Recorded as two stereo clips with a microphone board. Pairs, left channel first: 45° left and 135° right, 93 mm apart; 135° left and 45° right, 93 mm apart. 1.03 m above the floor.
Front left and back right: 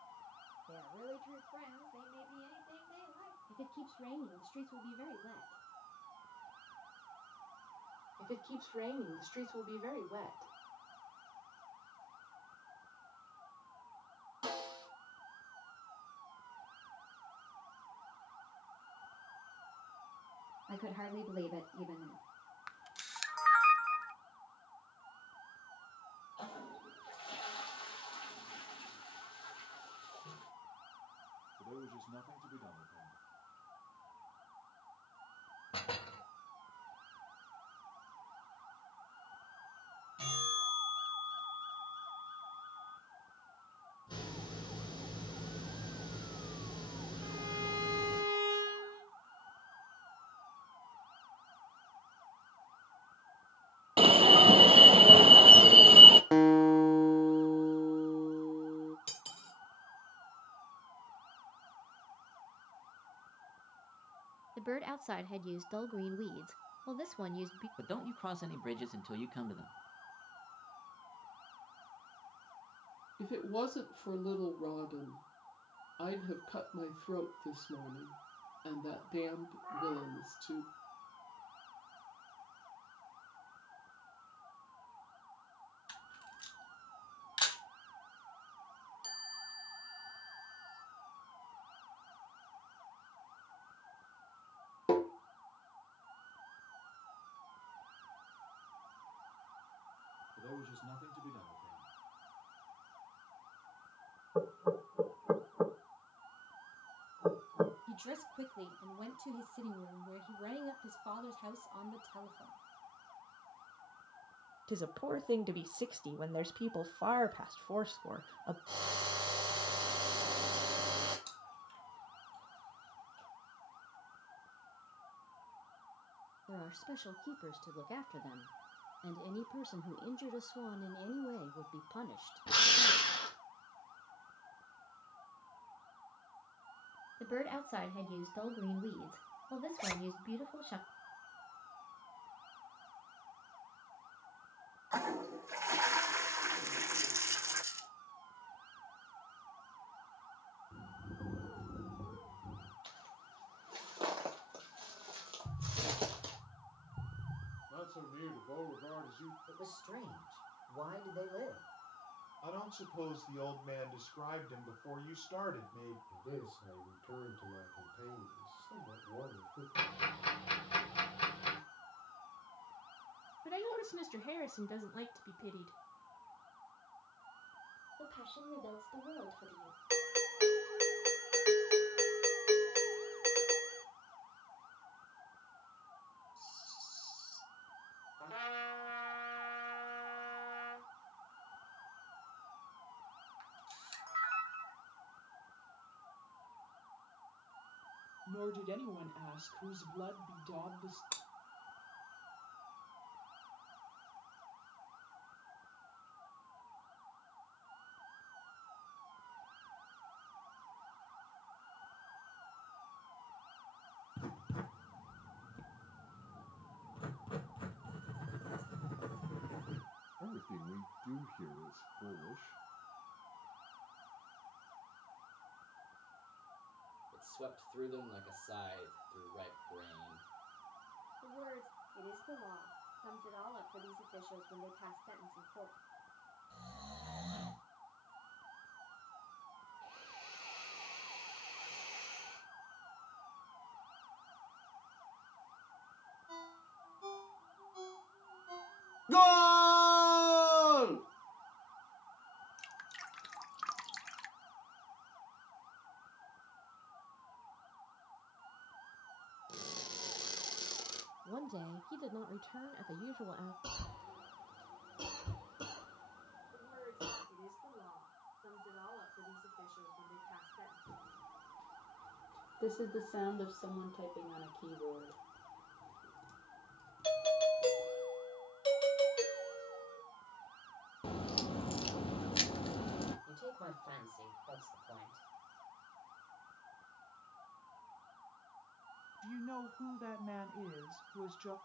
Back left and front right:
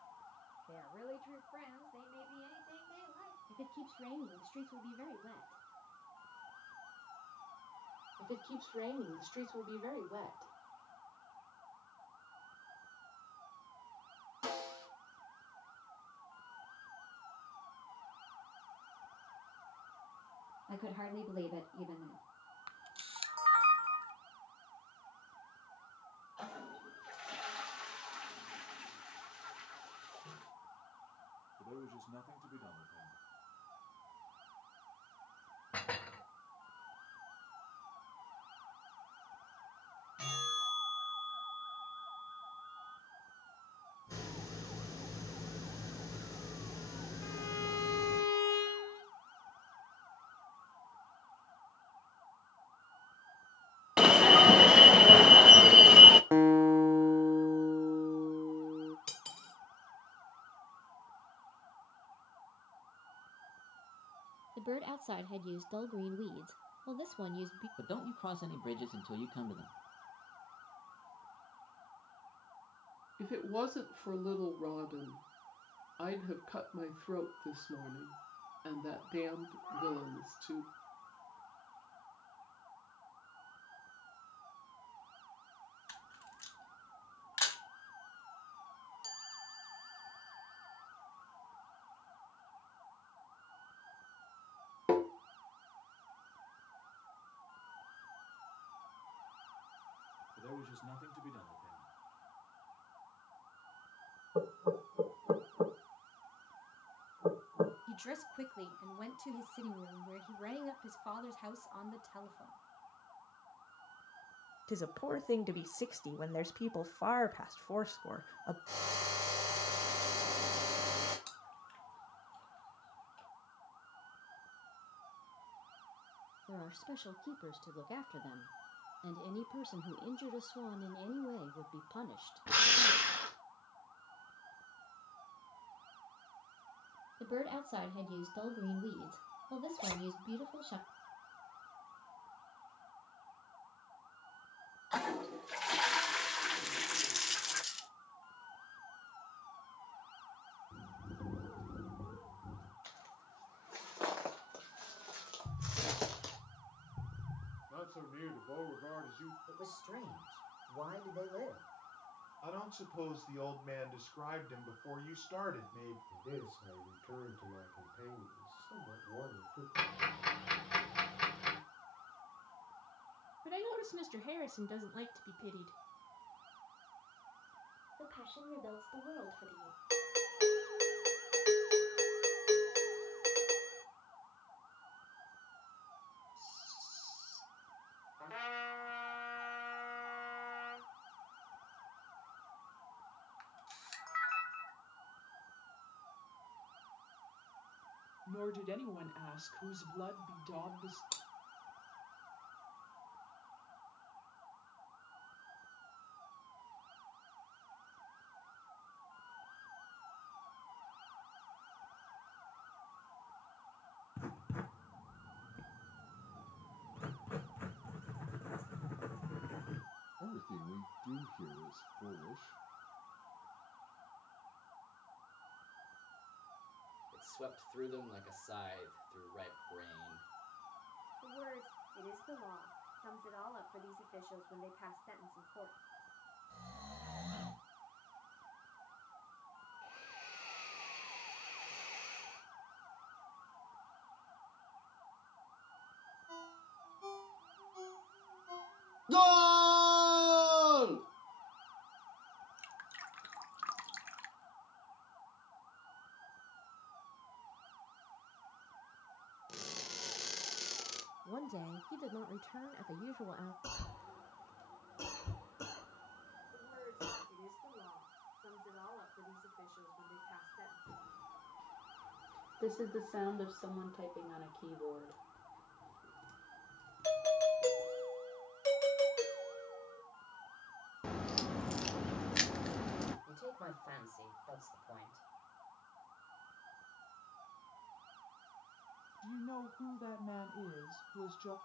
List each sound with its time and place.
0.7 s a woman speaking: 165° right, 1.1 m; by 3.4 s 125° right, 4 m
3.5 s a woman speaking: 55° left, 1.8 m
8.2 s a woman speaking: 90° right, 3 m
14.4 s a snare drum: 95° right, 4 m
20.7 s a woman speaking: 90° right, 2 m
22.7 s a camera shutter: 45° right, 0.7 m
26.4 s a toilet flushing: 35° left, 1.3 m
31.6 s a man speaking: 100° right, 2 m
35.7 s dishes clattering: 60° left, 0.9 m
40.2 s a bell: 120° right, 3 m
44.1 s a hiss: 80° left, 5 m
47.2 s a violin: 175° right, 1.4 m
54.0 s an alarm: 125° right, 0.6 m
56.3 s a guitar: 45° right, 0.6 m
59.1 s cutlery clinking: 55° left, 2 m
64.6 s a woman speaking: 55° right, 0.7 m
67.8 s a man speaking: 130° left, 1.1 m
73.2 s a woman speaking: 30° left, 2 m
79.6 s a cat meowing: 165° left, 1.7 m
85.9 s a camera shutter: 75° left, 2 m
89.0 s a chime: 95° right, 1.2 m
94.9 s tapping: 30° left, 1.7 m
100.4 s a man speaking: 130° right, 3 m
104.3 s knocking: 60° right, 0.9 m
107.9 s a woman speaking: 135° right, 2 m
114.7 s a woman speaking: 170° right, 1.0 m
118.7 s a drill: 100° right, 4 m
121.3 s chewing: 145° right, 1.9 m
126.5 s a woman speaking: 95° left, 1.1 m
132.5 s a drill: 25° left, 1.8 m
137.2 s a woman speaking: 25° right, 1.9 m
139.8 s a zipper: 45° right, 1.3 m
144.9 s a toilet flushing: 130° right, 0.6 m
146.6 s a dropped coin: 130° right, 0.6 m
150.7 s a bird: 90° left, 2.5 m
152.8 s footsteps: 105° right, 5.5 m; by 156.4 s 135° right, 3 m
155.4 s an explosion: 100° right, 1.1 m
157.7 s a man speaking: 65° left, 2.5 m
159.5 s a man speaking: 100° right, 3.5 m
162.4 s a man speaking: 65° left, 4 m
166.1 s a man speaking: 65° left, 4 m
169.8 s ticking: 50° left, 3.5 m
173.4 s a woman speaking: 5° right, 1.1 m
178.0 s a woman speaking: 30° left, 3 m
179.9 s a doorbell: 85° right, 1.2 m
186.4 s a rattle: 30° left, 3 m
188.2 s a trumpet: 55° left, 3 m
193.4 s a camera shutter: 135° right, 2 m
198.3 s a woman speaking: 135° right, 2.5 m
201.1 s chewing: 115° left, 1.1 m
214.2 s writing: 70° left, 1.5 m
220.2 s a man speaking: 165° left, 1.0 m
227.1 s a man speaking: 135° right, 3.5 m
231.2 s a woman speaking: 160° right, 2 m
236.5 s snoring: 110° right, 3 m
239.8 s a hiss: 65° left, 3.5 m
246.3 s a ringtone: 105° right, 3.5 m
249.1 s a shout: 20° right, 1.5 m
252.6 s dripping: 40° right, 0.6 m
259.5 s crushing: 45° left, 1.1 m
261.2 s a woman speaking: 170° right, 0.9 m
263.6 s a cough: 165° right, 2 m
266.5 s a woman speaking: 110° right, 4.5 m
270.9 s typing on a keyboard: 35° left, 2 m
277.0 s a doorbell: 70° left, 5 m
281.0 s a crack: 55° left, 0.7 m
283.3 s a woman speaking: 110° right, 4.5 m
289.2 s a woman speaking: 145° left, 1.2 m